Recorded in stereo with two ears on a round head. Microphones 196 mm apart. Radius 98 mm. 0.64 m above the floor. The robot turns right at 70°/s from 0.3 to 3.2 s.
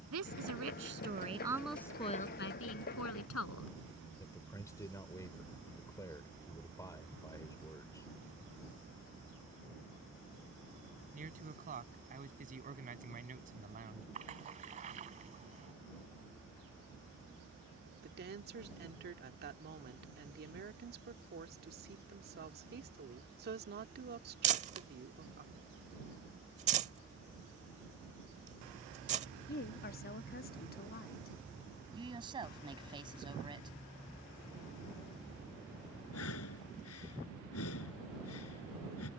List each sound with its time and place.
0.1 s a woman speaking: 100° right; by 3.7 s 105° left
4.2 s a man speaking: 15° left (ahead or behind)
11.1 s a man speaking: 40° right (ahead or behind)
14.1 s a splash: 35° right (ahead or behind)
18.0 s a woman speaking: 50° right (ahead or behind)
24.4 s crumpling: 35° right (ahead or behind)
29.5 s a woman speaking: 45° left (ahead or behind)
31.9 s a woman speaking: 20° right (ahead or behind)
36.1 s breathing: 75° left (ahead or behind)